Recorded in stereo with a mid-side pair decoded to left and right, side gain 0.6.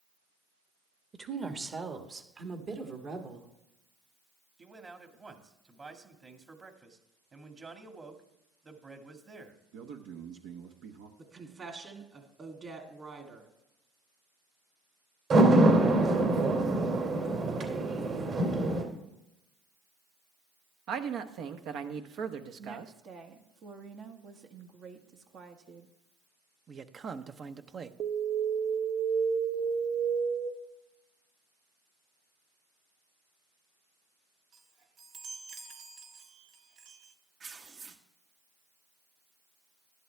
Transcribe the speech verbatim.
Between ourselves, I'm a bit of a rebel. She went out at once to buy some things for breakfast, and when Johnny awoke, the bread was there. The other dunes being left behind. The Confession of Odette Ryder. I do not think that I need further discuss. Next day, Florina was in great disquietude. We had come to find a plate.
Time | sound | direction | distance
1.1 | a woman speaking | 20° right | 1.3 m
4.6 | a man speaking | 25° right | 1.9 m
9.7 | a man speaking | 70° right | 1.1 m
11.2 | a woman speaking | 35° right | 3 m
15.3 | a door slam | 45° right | 2.5 m
20.9 | a man speaking | 60° right | 1.0 m
22.6 | a woman speaking | 55° right | 1.5 m
26.7 | a man speaking | 40° right | 0.8 m
28.0 | an alarm | 30° right | 0.8 m
34.5 | a chime | 60° right | 1.2 m
37.4 | tearing paper | 45° right | 1.4 m